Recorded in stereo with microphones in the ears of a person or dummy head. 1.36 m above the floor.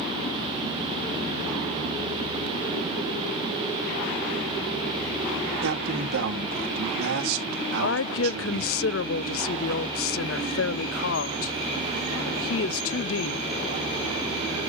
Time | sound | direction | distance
5.6 | a man speaking | 85° right | 4 m
7.8 | a woman speaking | 70° left (ahead or behind) | 0.8 m